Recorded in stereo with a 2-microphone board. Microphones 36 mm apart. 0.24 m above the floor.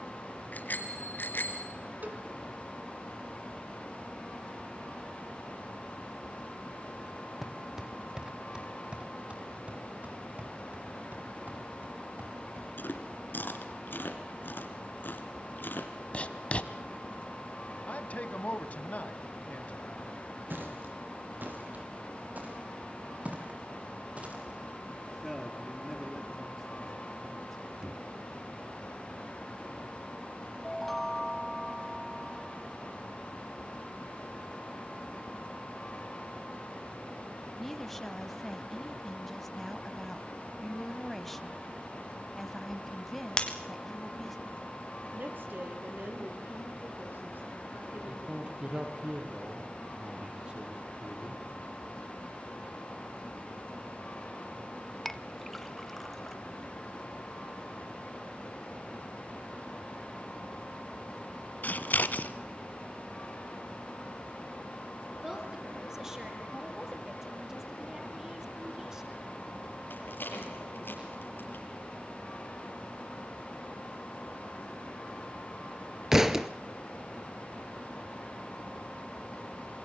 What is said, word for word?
Take them over tonight, can't I? God, you never let them Neither shall I say anything just now about remuneration, as I am convinced that you will be. Next day, the men will come with the horses, and after they have both get up here, though, Mama said clearly. Both the girls assured her that it wasn't victim and just to be happy as communication.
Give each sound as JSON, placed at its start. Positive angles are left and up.
{"t": 0.5, "sound": "a bicycle bell", "side_deg": 50, "distance_m": 2.5}
{"t": 2.0, "sound": "a cowbell", "side_deg": -55, "distance_m": 2.5}
{"t": 7.4, "sound": "footsteps", "side_deg": -5, "distance_m": 3.5}
{"t": 12.8, "sound": "chewing", "side_deg": 70, "distance_m": 2.0}
{"t": 16.1, "sound": "writing", "side_deg": 35, "distance_m": 1.4}
{"t": 17.9, "sound": "a man speaking", "side_deg": 40, "distance_m": 1.7}
{"t": 20.5, "sound": "footsteps", "side_deg": -65, "distance_m": 5.0}
{"t": 25.0, "sound": "a man speaking", "side_deg": 0, "distance_m": 4.5}
{"t": 27.8, "sound": "knocking", "side_deg": -20, "distance_m": 3.0}
{"t": 30.6, "sound": "a chime", "side_deg": 0, "distance_m": 0.6}
{"t": 37.6, "sound": "a woman speaking", "side_deg": 5, "distance_m": 1.2}
{"t": 43.4, "sound": "breaking glass", "side_deg": 25, "distance_m": 2.5}
{"t": 45.1, "sound": "a woman speaking", "side_deg": -65, "distance_m": 5.0}
{"t": 48.1, "sound": "a man speaking", "side_deg": -30, "distance_m": 5.5}
{"t": 55.0, "sound": "a clink", "side_deg": 0, "distance_m": 0.7}
{"t": 61.6, "sound": "scissors", "side_deg": 55, "distance_m": 1.1}
{"t": 65.2, "sound": "a woman speaking", "side_deg": -20, "distance_m": 5.5}
{"t": 69.9, "sound": "a rattle", "side_deg": 70, "distance_m": 5.0}
{"t": 76.1, "sound": "a thud", "side_deg": -15, "distance_m": 1.2}